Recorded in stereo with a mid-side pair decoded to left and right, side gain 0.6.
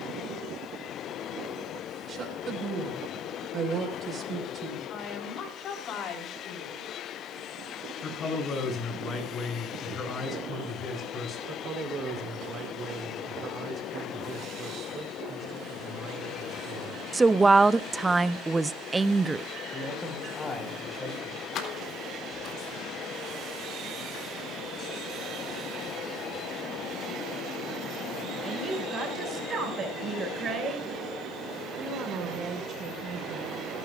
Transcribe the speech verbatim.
Shut the door. I want to speak to you. I am much obliged to you. Her color rose in a bright wave, and her eyes pointed to his first. Her color rose in a bright wave, and her eyes pointed to his first. So Wild Thyme was angry. And you've got to stop it, Peter Craig.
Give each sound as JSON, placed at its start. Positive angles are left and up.
{"t": 2.1, "sound": "a woman speaking", "azimuth_deg": -35, "distance_m": 5.0}
{"t": 4.9, "sound": "a woman speaking", "azimuth_deg": 50, "distance_m": 4.0}
{"t": 8.0, "sound": "a man speaking", "azimuth_deg": 40, "distance_m": 8.5}
{"t": 11.5, "sound": "a man speaking", "azimuth_deg": -35, "distance_m": 3.5}
{"t": 17.1, "sound": "a woman speaking", "azimuth_deg": -15, "distance_m": 0.7}
{"t": 19.7, "sound": "a man speaking", "azimuth_deg": 15, "distance_m": 5.5}
{"t": 21.6, "sound": "keys jangling", "azimuth_deg": 50, "distance_m": 3.5}
{"t": 28.4, "sound": "a woman speaking", "azimuth_deg": -35, "distance_m": 6.5}
{"t": 31.8, "sound": "a woman speaking", "azimuth_deg": -45, "distance_m": 6.0}